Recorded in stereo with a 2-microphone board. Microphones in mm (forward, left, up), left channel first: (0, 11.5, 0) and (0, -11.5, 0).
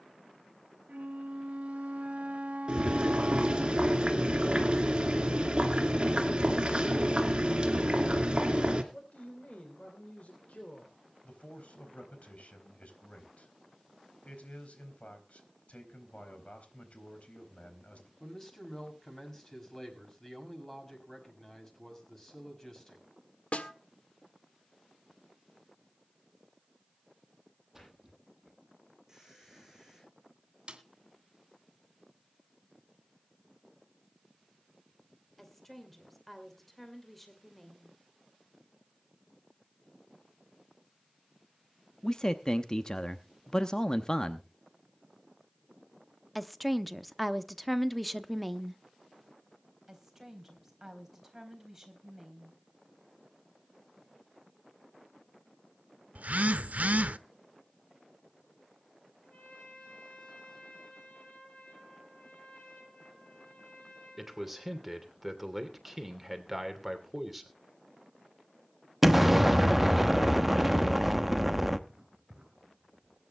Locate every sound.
0.9 s a flute: 60° right (ahead or behind), 0.6 m
2.7 s boiling: 40° right (ahead or behind), 2 m
8.9 s a man speaking: 65° left (ahead or behind), 3.5 m
11.2 s a man speaking: 60° left (ahead or behind), 4 m
18.2 s a man speaking: 20° left (ahead or behind), 6 m
23.5 s a snare drum: 60° left (ahead or behind), 1.4 m
27.7 s a splash: 10° right (ahead or behind), 8.5 m
29.1 s a squeak: 20° right (ahead or behind), 10 m
30.7 s a snare drum: 45° right (ahead or behind), 2 m
35.4 s a woman speaking: 10° left (ahead or behind), 2.5 m
42.0 s a man speaking: 30° left (ahead or behind), 0.8 m
46.4 s a woman speaking: 5° left (ahead or behind), 0.9 m
49.9 s a woman speaking: 10° right (ahead or behind), 4 m
56.1 s a phone buzzing: 85° right, 0.8 m
59.2 s a trumpet: 75° left (ahead or behind), 7.5 m
64.2 s a man speaking: 5° right (ahead or behind), 3 m
69.0 s an explosion: 5° right (ahead or behind), 0.9 m
71.9 s writing: 30° right (ahead or behind), 5 m